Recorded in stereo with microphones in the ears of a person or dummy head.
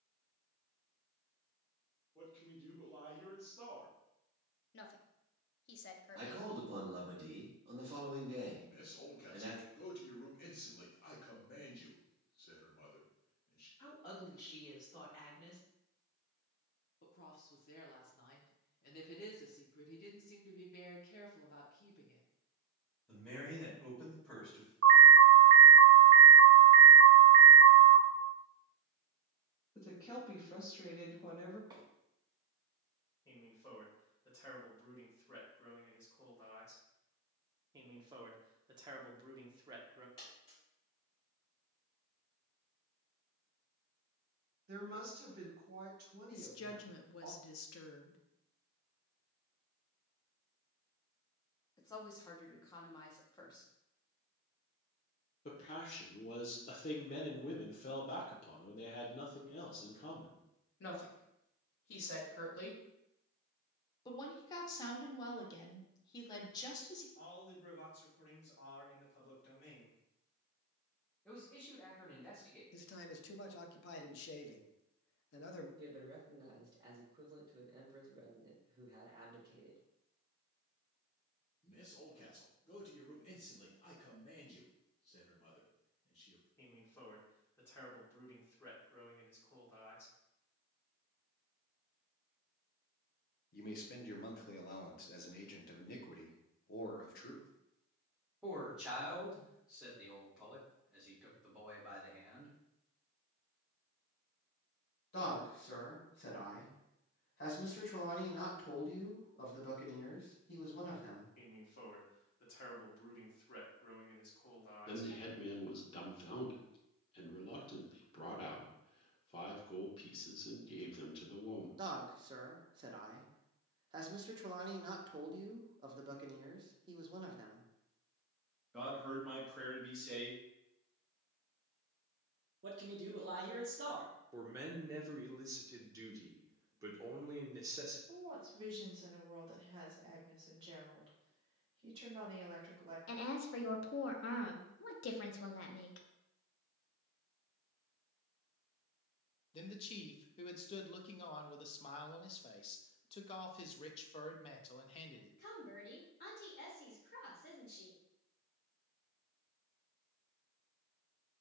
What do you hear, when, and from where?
2.1 s a man speaking: 15° left (ahead or behind), 1.8 m; by 3.9 s 10° right (ahead or behind), 1.0 m
4.7 s a woman speaking: 60° left (ahead or behind), 0.6 m
6.2 s a man speaking: 25° right (ahead or behind), 0.9 m
8.6 s a man speaking: 60° left (ahead or behind), 1.1 m
13.8 s a woman speaking: 25° left (ahead or behind), 1.8 m
17.0 s a woman speaking: 50° left (ahead or behind), 0.7 m
23.1 s a man speaking: 5° left (ahead or behind), 1.7 m
24.8 s an alarm: 50° right (ahead or behind), 0.5 m
29.8 s a woman speaking: 20° left (ahead or behind), 1.4 m
31.7 s a microwave: 20° right (ahead or behind), 0.6 m
33.2 s a man speaking: 20° left (ahead or behind), 1.6 m
37.7 s a man speaking: 20° right (ahead or behind), 0.6 m
40.2 s a dropped coin: 40° left (ahead or behind), 1.6 m
44.7 s a woman speaking: 55° right (ahead or behind), 1.1 m
46.3 s a woman speaking: 75° left (ahead or behind), 0.6 m
51.8 s a woman speaking: 25° left (ahead or behind), 0.7 m
55.5 s a man speaking: 40° left (ahead or behind), 0.6 m
60.8 s a woman speaking: 75° left (ahead or behind), 1.1 m
64.0 s a woman speaking: 20° left (ahead or behind), 0.8 m
67.2 s a man speaking: 75° left (ahead or behind), 1.5 m
71.2 s a man speaking: 10° left (ahead or behind), 0.8 m
72.7 s a man speaking: 65° left (ahead or behind), 0.7 m
75.8 s a man speaking: 30° right (ahead or behind), 0.8 m
81.6 s a man speaking: 35° left (ahead or behind), 1.1 m
86.6 s a man speaking: 20° left (ahead or behind), 1.4 m
93.5 s a man speaking: 50° left (ahead or behind), 0.7 m
98.4 s a man speaking: centre (ahead or behind), 1.3 m
105.1 s a man speaking: 60° left (ahead or behind), 1.8 m
111.3 s a man speaking: 60° left (ahead or behind), 1.3 m
114.9 s a man speaking: 30° left (ahead or behind), 0.8 m
121.8 s a man speaking: 30° right (ahead or behind), 0.6 m
128.7 s a man speaking: centre (ahead or behind), 0.8 m
132.6 s a man speaking: 65° right (ahead or behind), 0.7 m
134.3 s a man speaking: 20° right (ahead or behind), 0.5 m
138.1 s a woman speaking: 30° right (ahead or behind), 1.4 m
143.1 s a woman speaking: 75° left (ahead or behind), 0.6 m
149.5 s a man speaking: 30° left (ahead or behind), 0.5 m
155.4 s a woman speaking: 55° left (ahead or behind), 1.5 m